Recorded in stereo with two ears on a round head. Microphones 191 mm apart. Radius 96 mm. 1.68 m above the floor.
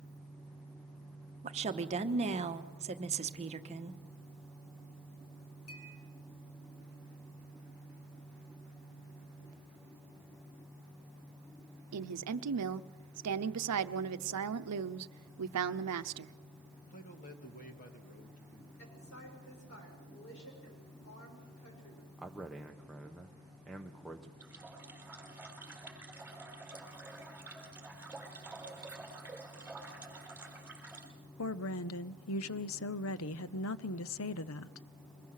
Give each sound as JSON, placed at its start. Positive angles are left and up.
{"t": 1.4, "sound": "a woman speaking", "side_deg": -30, "distance_m": 1.0}
{"t": 5.7, "sound": "a clink", "side_deg": 75, "distance_m": 6.5}
{"t": 11.9, "sound": "a woman speaking", "side_deg": -85, "distance_m": 0.7}
{"t": 16.9, "sound": "a man speaking", "side_deg": 40, "distance_m": 1.7}
{"t": 18.8, "sound": "a woman speaking", "side_deg": 70, "distance_m": 6.5}
{"t": 22.2, "sound": "a man speaking", "side_deg": 0, "distance_m": 0.8}
{"t": 24.4, "sound": "a running tap", "side_deg": -10, "distance_m": 4.0}
{"t": 31.4, "sound": "a woman speaking", "side_deg": 70, "distance_m": 0.6}